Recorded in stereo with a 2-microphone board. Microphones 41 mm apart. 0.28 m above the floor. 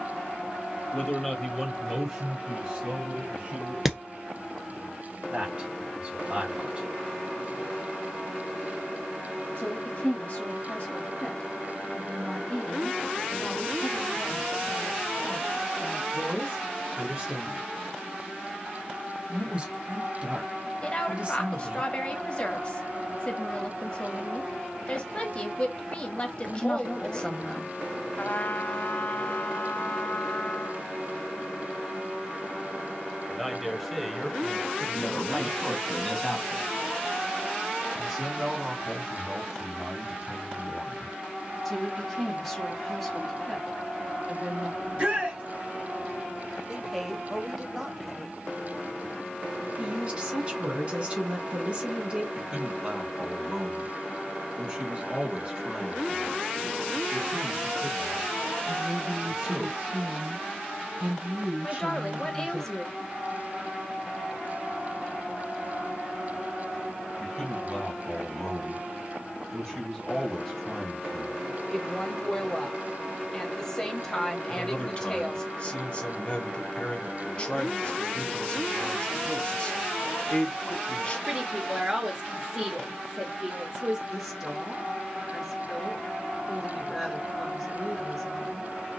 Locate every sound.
0.9 s a man speaking: 25° left (ahead or behind), 1.3 m; by 3.8 s 35° right (ahead or behind), 2.5 m
3.9 s hammering: 5° right (ahead or behind), 1.2 m
5.3 s a man speaking: 30° right (ahead or behind), 2.5 m
9.6 s a woman speaking: 30° left (ahead or behind), 1.5 m
16.1 s a woman speaking: 25° right (ahead or behind), 2.5 m
19.3 s a man speaking: 30° right (ahead or behind), 1.6 m
20.8 s a woman speaking: 30° left (ahead or behind), 1.1 m
26.4 s a woman speaking: 20° left (ahead or behind), 1.3 m
28.2 s a trumpet: 50° left (ahead or behind), 0.5 m
33.3 s a man speaking: centre (ahead or behind), 0.9 m
34.9 s a man speaking: 10° left (ahead or behind), 2 m
37.9 s a man speaking: 10° right (ahead or behind), 3.5 m
41.6 s a woman speaking: 5° left (ahead or behind), 2.5 m
44.8 s a shout: 30° right (ahead or behind), 3.5 m
46.7 s a woman speaking: 5° right (ahead or behind), 1.0 m
49.8 s a woman speaking: 25° right (ahead or behind), 2.5 m
52.4 s a man speaking: 20° right (ahead or behind), 3 m
58.7 s a woman speaking: 35° right (ahead or behind), 2.5 m
61.6 s a woman speaking: 15° left (ahead or behind), 1.0 m
67.2 s a man speaking: 20° left (ahead or behind), 2.5 m
71.7 s a woman speaking: 15° left (ahead or behind), 1.5 m
74.5 s a man speaking: 25° left (ahead or behind), 1.9 m
81.3 s a woman speaking: 15° right (ahead or behind), 3.5 m
84.1 s a woman speaking: centre (ahead or behind), 3 m